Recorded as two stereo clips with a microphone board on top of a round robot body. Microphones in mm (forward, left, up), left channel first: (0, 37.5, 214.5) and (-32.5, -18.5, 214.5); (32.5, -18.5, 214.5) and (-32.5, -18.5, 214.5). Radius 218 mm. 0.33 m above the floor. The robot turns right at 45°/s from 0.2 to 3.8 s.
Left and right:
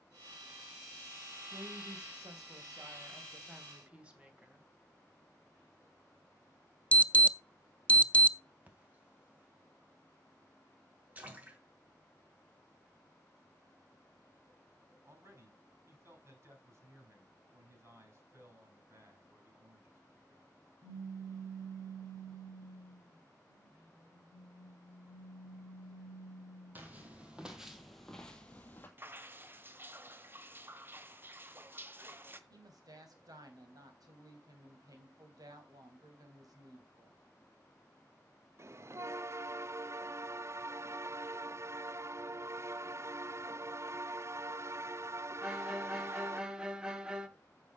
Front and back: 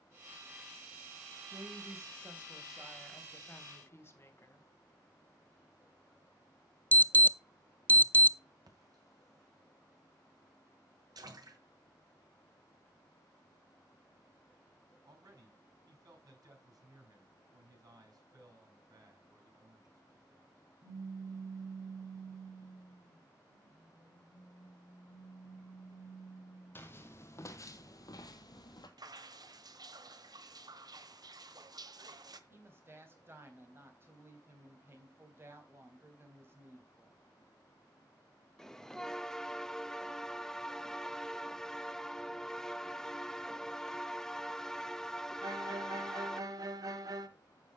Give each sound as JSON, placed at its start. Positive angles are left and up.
{"t": 1.5, "sound": "a woman speaking", "azimuth_deg": -150, "distance_m": 2.5}
{"t": 6.9, "sound": "an alarm", "azimuth_deg": 20, "distance_m": 0.8}
{"t": 8.7, "sound": "a splash", "azimuth_deg": 175, "distance_m": 2.5}
{"t": 15.1, "sound": "a man speaking", "azimuth_deg": -165, "distance_m": 5.5}
{"t": 20.8, "sound": "a pop", "azimuth_deg": -150, "distance_m": 4.5}
{"t": 26.8, "sound": "footsteps", "azimuth_deg": -55, "distance_m": 1.4}
{"t": 29.0, "sound": "dripping", "azimuth_deg": 180, "distance_m": 1.3}
{"t": 32.5, "sound": "a woman speaking", "azimuth_deg": -125, "distance_m": 3.5}
{"t": 38.6, "sound": "a bell", "azimuth_deg": -80, "distance_m": 0.5}
{"t": 45.4, "sound": "a violin", "azimuth_deg": 165, "distance_m": 1.4}